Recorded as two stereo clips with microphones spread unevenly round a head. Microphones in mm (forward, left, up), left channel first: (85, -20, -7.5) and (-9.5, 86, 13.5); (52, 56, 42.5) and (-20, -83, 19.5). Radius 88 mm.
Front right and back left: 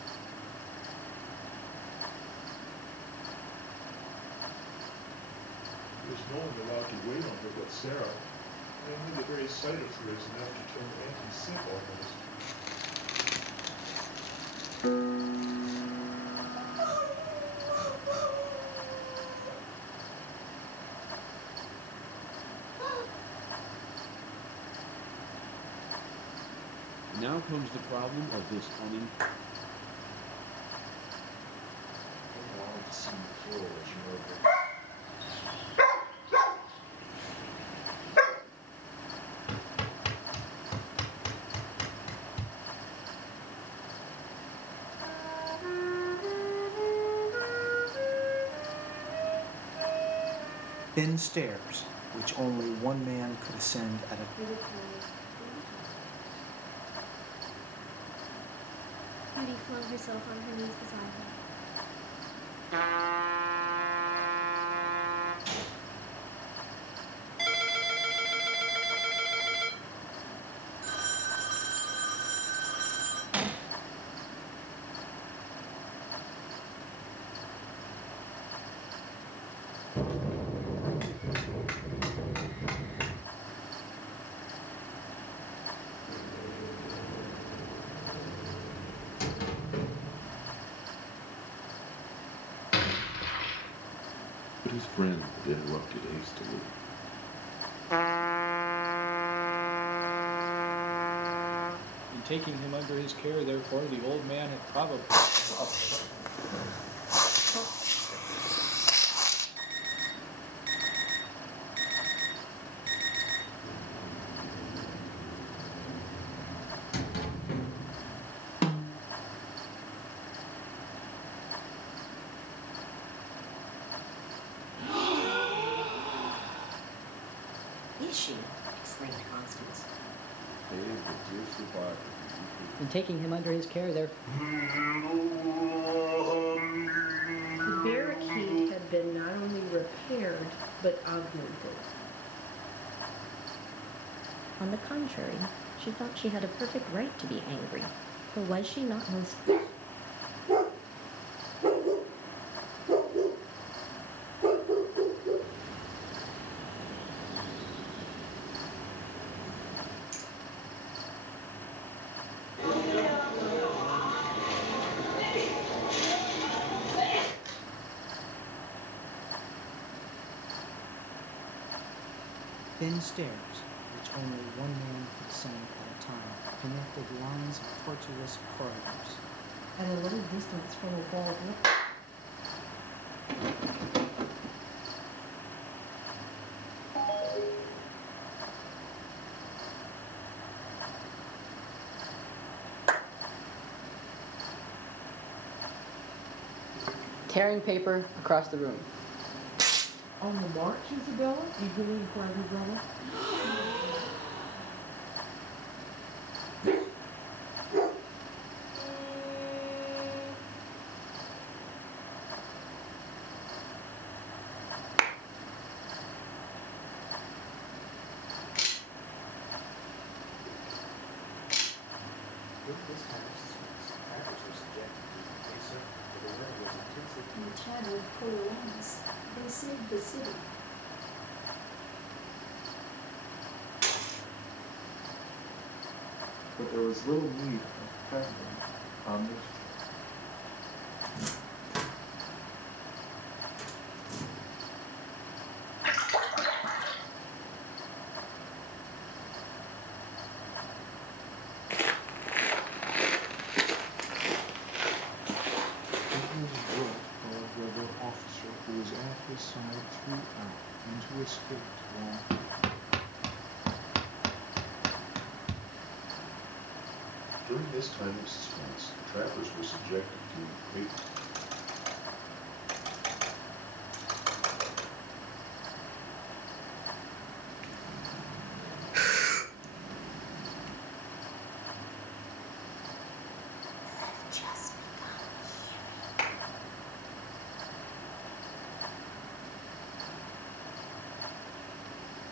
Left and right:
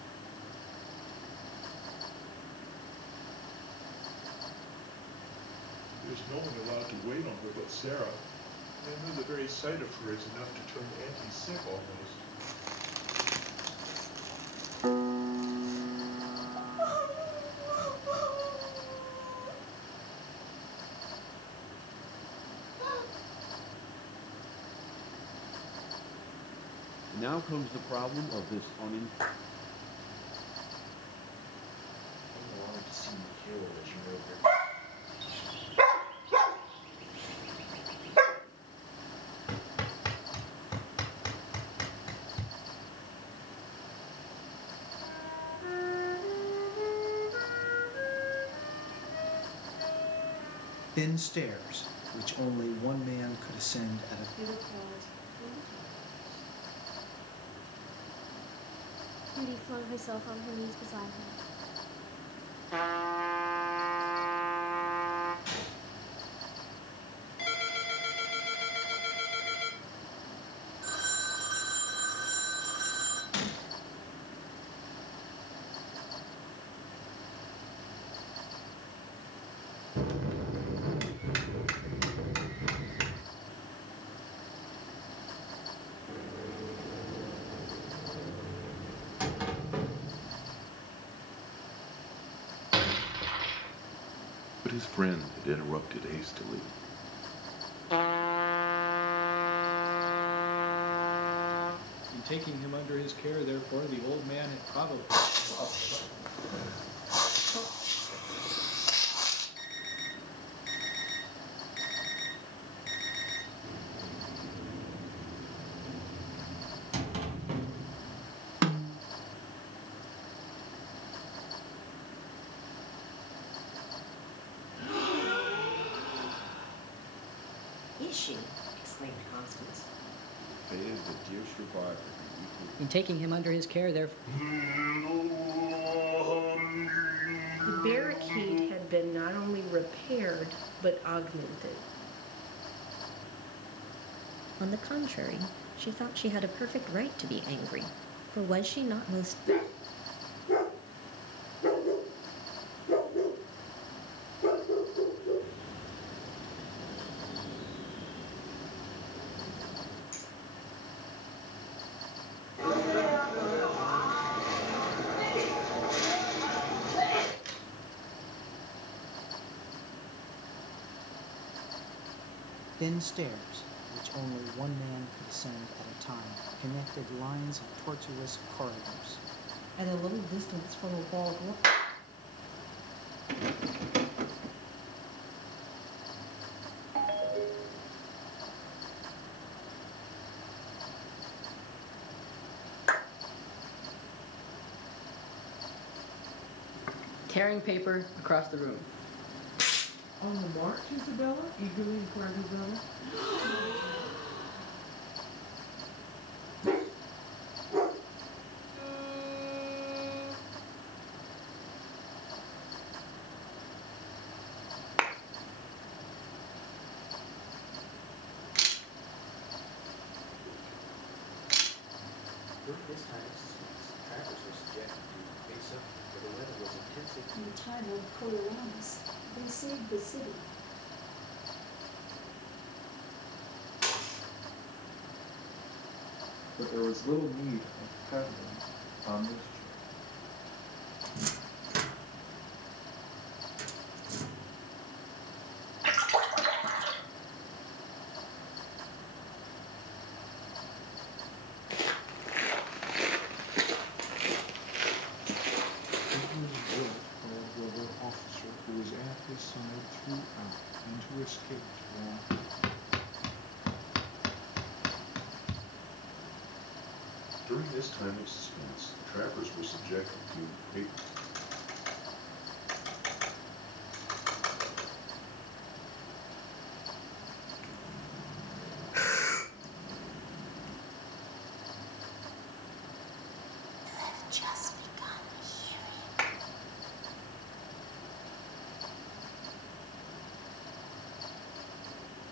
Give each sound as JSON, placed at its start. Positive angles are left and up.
{"t": 5.9, "sound": "a man speaking", "azimuth_deg": -105, "distance_m": 2.5}
{"t": 12.4, "sound": "a crack", "azimuth_deg": -45, "distance_m": 0.6}
{"t": 14.8, "sound": "a piano", "azimuth_deg": -60, "distance_m": 0.8}
{"t": 16.6, "sound": "crying", "azimuth_deg": 165, "distance_m": 5.0}
{"t": 22.8, "sound": "a squeak", "azimuth_deg": 25, "distance_m": 3.5}
{"t": 27.1, "sound": "a man speaking", "azimuth_deg": 145, "distance_m": 0.5}
{"t": 29.2, "sound": "a clap", "azimuth_deg": 130, "distance_m": 3.5}
{"t": 32.3, "sound": "a man speaking", "azimuth_deg": 65, "distance_m": 4.5}
{"t": 34.4, "sound": "a dog barking", "azimuth_deg": -60, "distance_m": 1.8}
{"t": 39.5, "sound": "hammering", "azimuth_deg": 0, "distance_m": 5.0}
{"t": 45.0, "sound": "a flute", "azimuth_deg": 50, "distance_m": 2.0}
{"t": 51.0, "sound": "a man speaking", "azimuth_deg": 55, "distance_m": 1.3}
{"t": 54.4, "sound": "a woman speaking", "azimuth_deg": -145, "distance_m": 2.5}
{"t": 59.4, "sound": "a woman speaking", "azimuth_deg": 175, "distance_m": 1.0}
{"t": 62.7, "sound": "a trumpet", "azimuth_deg": 150, "distance_m": 1.6}
{"t": 65.5, "sound": "a gunshot", "azimuth_deg": 90, "distance_m": 5.5}
{"t": 67.4, "sound": "a ringtone", "azimuth_deg": 40, "distance_m": 2.5}
{"t": 70.8, "sound": "a phone ringing", "azimuth_deg": 170, "distance_m": 1.1}
{"t": 73.3, "sound": "a gunshot", "azimuth_deg": 50, "distance_m": 0.7}
{"t": 80.0, "sound": "a bell", "azimuth_deg": -130, "distance_m": 1.6}
{"t": 86.1, "sound": "a sliding door", "azimuth_deg": -35, "distance_m": 2.5}
{"t": 92.7, "sound": "an explosion", "azimuth_deg": -50, "distance_m": 1.8}
{"t": 94.7, "sound": "a man speaking", "azimuth_deg": -40, "distance_m": 1.0}
{"t": 97.9, "sound": "a trumpet", "azimuth_deg": 10, "distance_m": 0.6}
{"t": 102.1, "sound": "a man speaking", "azimuth_deg": 85, "distance_m": 1.3}
{"t": 105.1, "sound": "breathing", "azimuth_deg": 20, "distance_m": 0.8}
{"t": 109.6, "sound": "an alarm", "azimuth_deg": 80, "distance_m": 7.0}
{"t": 113.6, "sound": "a sliding door", "azimuth_deg": -70, "distance_m": 1.5}
{"t": 118.6, "sound": "a snare drum", "azimuth_deg": -110, "distance_m": 1.2}
{"t": 124.8, "sound": "a gasp", "azimuth_deg": 75, "distance_m": 6.0}
{"t": 128.0, "sound": "a woman speaking", "azimuth_deg": 110, "distance_m": 2.0}
{"t": 130.4, "sound": "a man speaking", "azimuth_deg": -160, "distance_m": 1.4}
{"t": 132.8, "sound": "a man speaking", "azimuth_deg": -130, "distance_m": 0.6}
{"t": 134.3, "sound": "singing", "azimuth_deg": 20, "distance_m": 3.5}
{"t": 137.7, "sound": "a woman speaking", "azimuth_deg": -90, "distance_m": 1.2}
{"t": 144.6, "sound": "a woman speaking", "azimuth_deg": -140, "distance_m": 0.8}
{"t": 149.5, "sound": "a dog barking", "azimuth_deg": 80, "distance_m": 6.5}
{"t": 155.4, "sound": "a bird", "azimuth_deg": 115, "distance_m": 2.0}
{"t": 160.1, "sound": "a finger snap", "azimuth_deg": 140, "distance_m": 4.5}
{"t": 162.6, "sound": "a sneeze", "azimuth_deg": -5, "distance_m": 3.0}
{"t": 167.4, "sound": "a crack", "azimuth_deg": -165, "distance_m": 1.4}
{"t": 172.8, "sound": "a man speaking", "azimuth_deg": -165, "distance_m": 0.6}
{"t": 179.8, "sound": "a woman speaking", "azimuth_deg": -165, "distance_m": 1.4}
{"t": 181.6, "sound": "a clap", "azimuth_deg": -160, "distance_m": 3.0}
{"t": 183.3, "sound": "a rattle", "azimuth_deg": -170, "distance_m": 0.6}
{"t": 186.9, "sound": "a ringtone", "azimuth_deg": -105, "distance_m": 1.1}
{"t": 192.9, "sound": "a clap", "azimuth_deg": 80, "distance_m": 5.0}
{"t": 196.8, "sound": "tearing paper", "azimuth_deg": 65, "distance_m": 0.8}
{"t": 200.2, "sound": "a woman speaking", "azimuth_deg": 80, "distance_m": 1.4}
{"t": 203.0, "sound": "a gasp", "azimuth_deg": 65, "distance_m": 4.5}
{"t": 206.6, "sound": "a dog barking", "azimuth_deg": 170, "distance_m": 2.5}
{"t": 208.7, "sound": "a violin", "azimuth_deg": -95, "distance_m": 2.0}
{"t": 215.0, "sound": "a clap", "azimuth_deg": 160, "distance_m": 0.7}
{"t": 218.6, "sound": "a camera shutter", "azimuth_deg": -100, "distance_m": 1.8}
{"t": 222.7, "sound": "a man speaking", "azimuth_deg": -15, "distance_m": 3.5}
{"t": 227.3, "sound": "a woman speaking", "azimuth_deg": -5, "distance_m": 3.0}
{"t": 233.8, "sound": "dishes clattering", "azimuth_deg": 150, "distance_m": 6.0}
{"t": 236.6, "sound": "a man speaking", "azimuth_deg": 10, "distance_m": 1.9}
{"t": 241.1, "sound": "a cupboard door", "azimuth_deg": -135, "distance_m": 0.8}
{"t": 245.8, "sound": "a splash", "azimuth_deg": -80, "distance_m": 2.0}
{"t": 251.7, "sound": "footsteps", "azimuth_deg": 30, "distance_m": 1.2}
{"t": 256.1, "sound": "a man speaking", "azimuth_deg": 75, "distance_m": 0.9}
{"t": 262.3, "sound": "hammering", "azimuth_deg": 85, "distance_m": 1.4}
{"t": 267.5, "sound": "a man speaking", "azimuth_deg": 75, "distance_m": 5.0}
{"t": 271.0, "sound": "typing on a keyboard", "azimuth_deg": 85, "distance_m": 6.5}
{"t": 277.6, "sound": "breathing", "azimuth_deg": 140, "distance_m": 0.9}
{"t": 283.9, "sound": "whispering", "azimuth_deg": -85, "distance_m": 0.6}
{"t": 286.2, "sound": "a clap", "azimuth_deg": -20, "distance_m": 3.5}